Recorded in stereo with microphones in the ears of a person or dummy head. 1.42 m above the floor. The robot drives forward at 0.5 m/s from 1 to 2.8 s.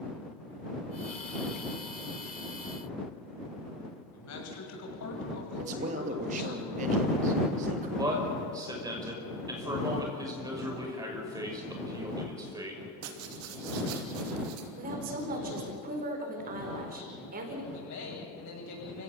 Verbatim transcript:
Magister took a part of it. It's well that we're showing vigilance. But, said Denton, and for a moment his miserably haggard face appealed in his fate. Without so much as the quiver of an eyelash, Anthony. You may, and then again you may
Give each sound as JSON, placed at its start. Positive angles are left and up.
{"t": 4.1, "sound": "a man speaking", "side_deg": 85, "distance_m": 7.0}
{"t": 5.6, "sound": "a man speaking", "side_deg": -40, "distance_m": 2.5}
{"t": 8.0, "sound": "a man speaking", "side_deg": -20, "distance_m": 5.5}
{"t": 13.0, "sound": "writing", "side_deg": -80, "distance_m": 3.0}
{"t": 14.8, "sound": "a woman speaking", "side_deg": -45, "distance_m": 4.0}
{"t": 17.7, "sound": "a man speaking", "side_deg": 70, "distance_m": 9.0}